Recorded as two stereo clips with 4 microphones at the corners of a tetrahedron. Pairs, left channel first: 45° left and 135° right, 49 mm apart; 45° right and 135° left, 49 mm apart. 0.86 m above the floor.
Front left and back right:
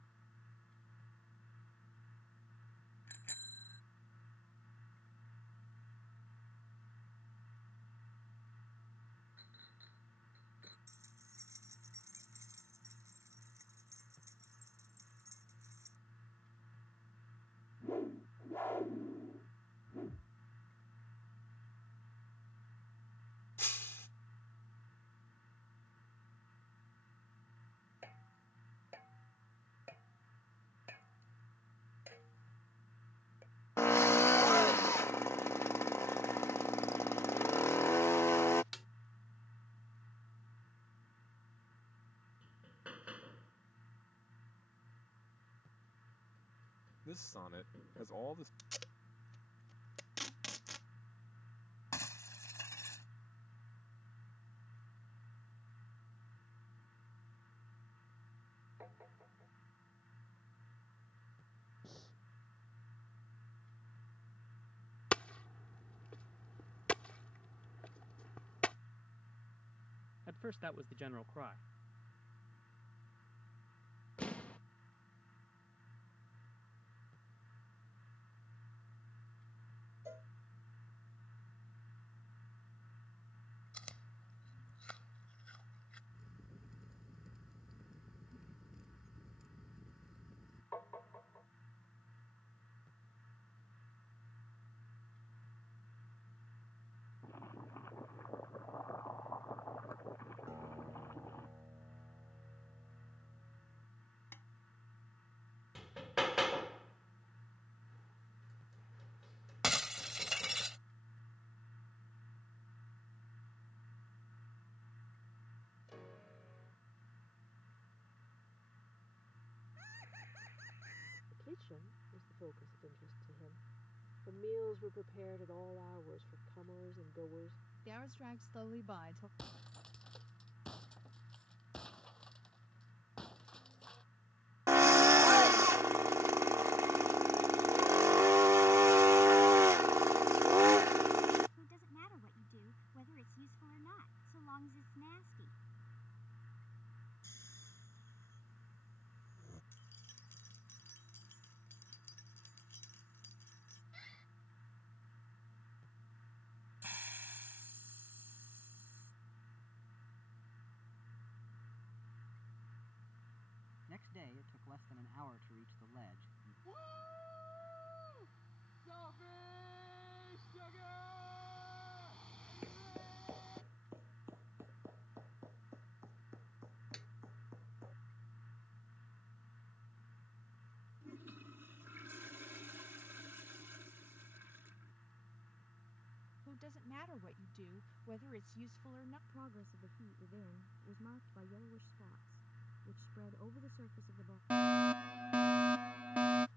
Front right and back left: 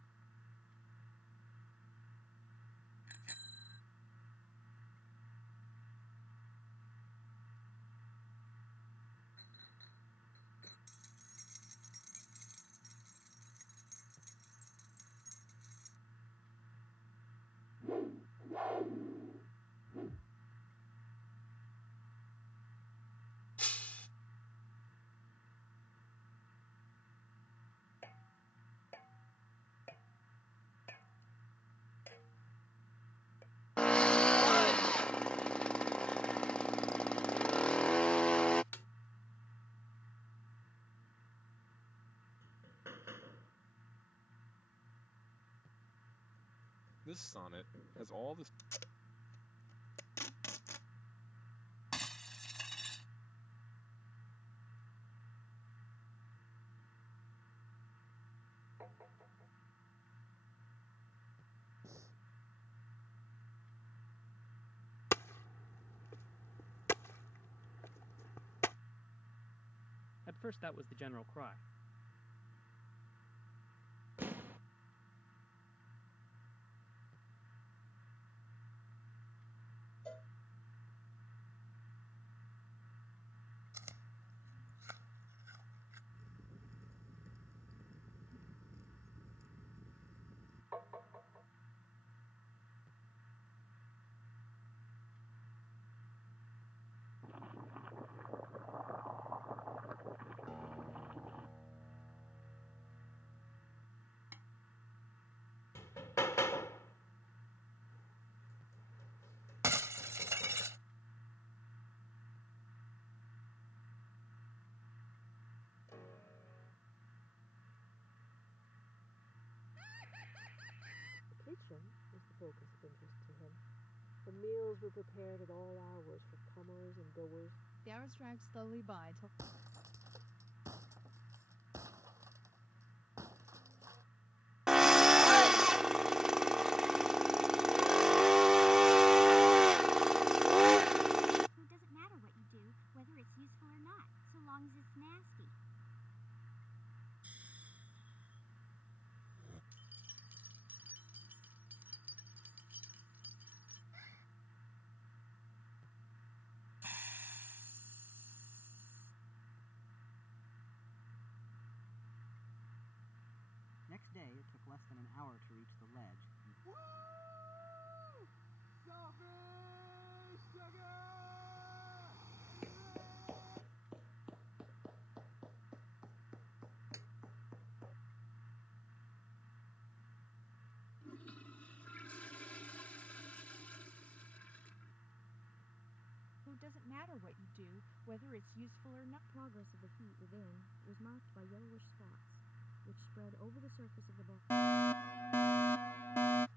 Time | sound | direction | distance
3.1 | a bicycle bell | 85° left | ?
9.4 | a clink | 85° right | ?
10.9 | keys jangling | 140° right | ?
17.8 | a whoosh | 80° left | ?
23.6 | breaking glass | 10° left | ?
28.0 | tapping | 90° right | ?
33.8 | a drill | 20° left | ?
38.7 | a snare drum | 50° right | ?
42.4 | hammering | 160° left | ?
47.0 | a man speaking | 55° left | ?
48.6 | tape being pulled | 45° right | ?
51.9 | breaking glass | 35° left | ?
58.8 | tapping | straight behind | ?
61.8 | breathing | 130° left | ?
65.1 | hammering | 20° right | ?
70.3 | a man speaking | 95° right | ?
74.2 | an explosion | 100° left | ?
80.0 | a cowbell | 115° right | ?
83.7 | chewing | 110° left | ?
86.1 | a crack | 145° left | ?
90.7 | tapping | 80° left | ?
97.2 | boiling | 70° left | ?
100.5 | a guitar | 150° right | ?
104.3 | a snare drum | 85° left | ?
105.8 | hammering | 50° right | ?
109.6 | breaking glass | 145° left | ?
115.9 | a piano | 45° right | ?
119.8 | laughter | 165° right | ?
121.3 | a woman speaking | 55° right | ?
127.8 | a woman speaking | 170° left | ?
129.4 | breaking glass | 120° left | ?
134.7 | a drill | 145° right | ?
141.6 | a woman speaking | 85° left | ?
147.2 | snoring | 75° left | ?
149.7 | keys jangling | 80° left | ?
153.9 | a bird | 120° left | ?
156.8 | a hiss | straight behind | ?
163.9 | a man speaking | 85° right | ?
166.7 | a shout | 115° left | ?
172.6 | footsteps | 150° right | ?
176.9 | a snare drum | 125° left | ?
181.0 | a toilet flushing | 100° right | ?
186.5 | a woman speaking | 120° left | ?
189.3 | a woman speaking | 175° right | ?
194.5 | a fire alarm | 75° right | ?